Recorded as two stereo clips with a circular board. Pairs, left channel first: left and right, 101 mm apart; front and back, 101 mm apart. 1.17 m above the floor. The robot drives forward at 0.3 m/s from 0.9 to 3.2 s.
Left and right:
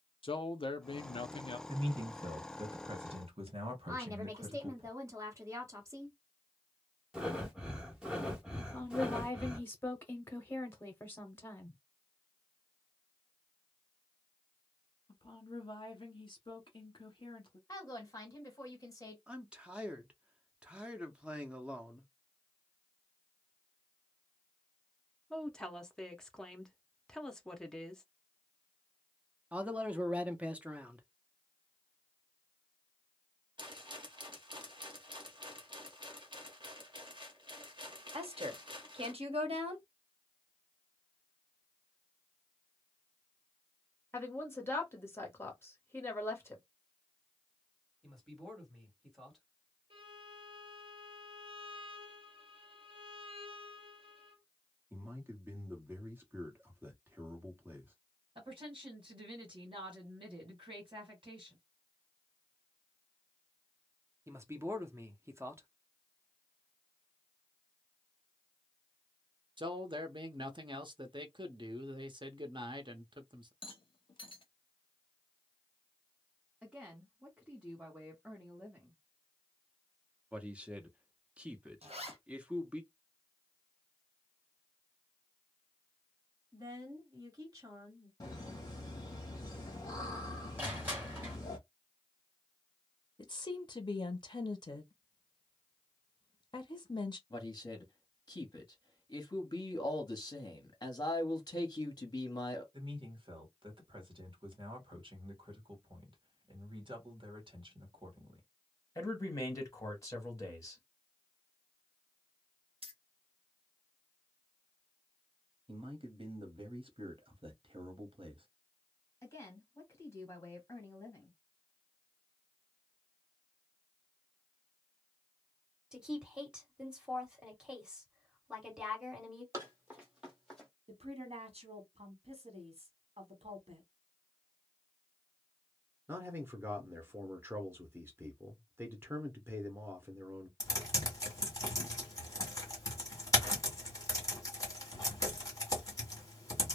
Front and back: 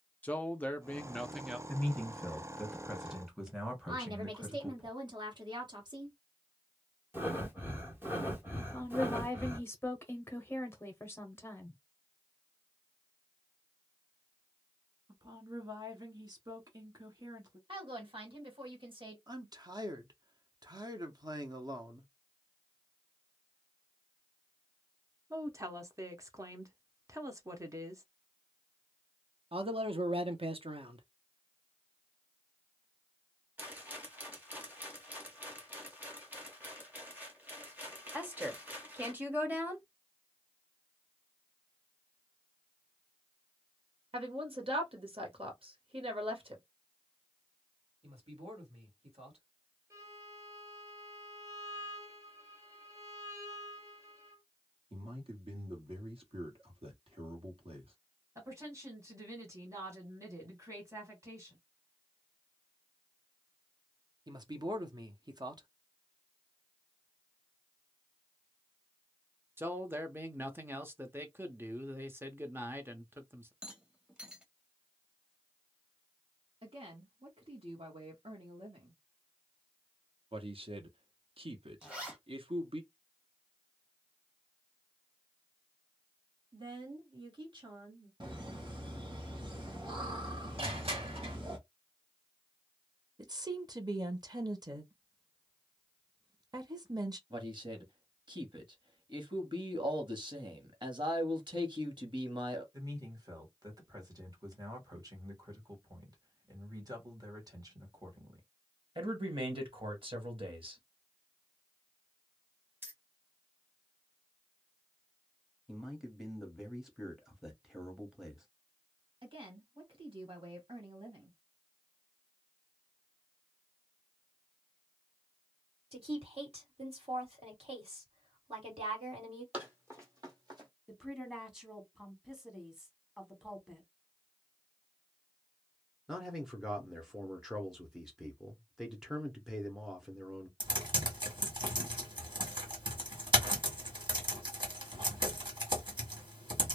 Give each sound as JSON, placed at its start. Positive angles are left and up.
{"t": 0.2, "sound": "a man speaking", "azimuth_deg": 75, "distance_m": 0.5}
{"t": 1.7, "sound": "a man speaking", "azimuth_deg": -75, "distance_m": 1.3}
{"t": 3.9, "sound": "a woman speaking", "azimuth_deg": -145, "distance_m": 1.0}
{"t": 7.1, "sound": "breathing", "azimuth_deg": -160, "distance_m": 0.8}
{"t": 8.6, "sound": "a woman speaking", "azimuth_deg": 45, "distance_m": 0.5}
{"t": 15.1, "sound": "a woman speaking", "azimuth_deg": 130, "distance_m": 1.0}
{"t": 17.7, "sound": "a woman speaking", "azimuth_deg": 145, "distance_m": 1.2}
{"t": 19.3, "sound": "a man speaking", "azimuth_deg": -165, "distance_m": 0.6}
{"t": 25.3, "sound": "a woman speaking", "azimuth_deg": 170, "distance_m": 0.6}
{"t": 29.5, "sound": "a man speaking", "azimuth_deg": -165, "distance_m": 0.5}
{"t": 33.6, "sound": "a rattle", "azimuth_deg": -110, "distance_m": 0.9}
{"t": 38.1, "sound": "a woman speaking", "azimuth_deg": -105, "distance_m": 0.9}
{"t": 44.1, "sound": "a woman speaking", "azimuth_deg": 155, "distance_m": 0.9}
{"t": 48.0, "sound": "a man speaking", "azimuth_deg": 175, "distance_m": 1.3}
{"t": 49.9, "sound": "a violin", "azimuth_deg": -120, "distance_m": 1.1}
{"t": 54.9, "sound": "a man speaking", "azimuth_deg": -160, "distance_m": 1.0}
{"t": 58.4, "sound": "a woman speaking", "azimuth_deg": -120, "distance_m": 1.3}
{"t": 64.3, "sound": "a man speaking", "azimuth_deg": -145, "distance_m": 0.6}
{"t": 69.6, "sound": "a man speaking", "azimuth_deg": -115, "distance_m": 0.6}
{"t": 73.6, "sound": "a rattle", "azimuth_deg": 105, "distance_m": 0.5}
{"t": 76.6, "sound": "a woman speaking", "azimuth_deg": -170, "distance_m": 0.8}
{"t": 80.3, "sound": "a man speaking", "azimuth_deg": -165, "distance_m": 0.6}
{"t": 81.8, "sound": "a zipper", "azimuth_deg": -100, "distance_m": 1.2}
{"t": 86.5, "sound": "a woman speaking", "azimuth_deg": -145, "distance_m": 1.4}
{"t": 88.2, "sound": "laughter", "azimuth_deg": 135, "distance_m": 0.8}
{"t": 90.6, "sound": "crushing", "azimuth_deg": -165, "distance_m": 1.5}
{"t": 93.2, "sound": "a woman speaking", "azimuth_deg": 130, "distance_m": 0.5}
{"t": 97.3, "sound": "a man speaking", "azimuth_deg": 140, "distance_m": 0.9}
{"t": 102.7, "sound": "a man speaking", "azimuth_deg": -125, "distance_m": 1.2}
{"t": 109.0, "sound": "a man speaking", "azimuth_deg": 150, "distance_m": 1.2}
{"t": 112.8, "sound": "keys jangling", "azimuth_deg": -110, "distance_m": 0.9}
{"t": 115.7, "sound": "a man speaking", "azimuth_deg": -95, "distance_m": 0.8}
{"t": 119.2, "sound": "a woman speaking", "azimuth_deg": 150, "distance_m": 1.3}
{"t": 125.9, "sound": "a woman speaking", "azimuth_deg": -170, "distance_m": 1.4}
{"t": 129.5, "sound": "running footsteps", "azimuth_deg": -120, "distance_m": 1.3}
{"t": 130.9, "sound": "a woman speaking", "azimuth_deg": -95, "distance_m": 1.0}
{"t": 136.1, "sound": "a man speaking", "azimuth_deg": -100, "distance_m": 0.6}
{"t": 140.6, "sound": "typing on a keyboard", "azimuth_deg": 145, "distance_m": 1.1}